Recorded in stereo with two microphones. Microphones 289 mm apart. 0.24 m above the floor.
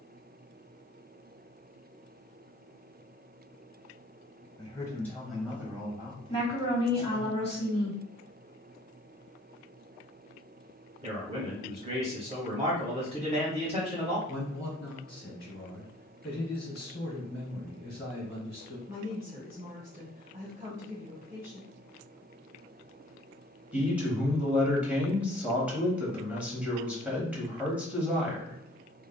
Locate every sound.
4.6 s a man speaking: 15° left (ahead or behind), 1.0 m; by 7.3 s 35° right (ahead or behind), 1.3 m
6.3 s a woman speaking: 20° left (ahead or behind), 1.3 m
11.0 s a man speaking: 20° right (ahead or behind), 1.0 m
14.3 s a man speaking: 45° left (ahead or behind), 1.4 m
18.9 s a woman speaking: 30° right (ahead or behind), 1.3 m
23.7 s a man speaking: 5° right (ahead or behind), 0.9 m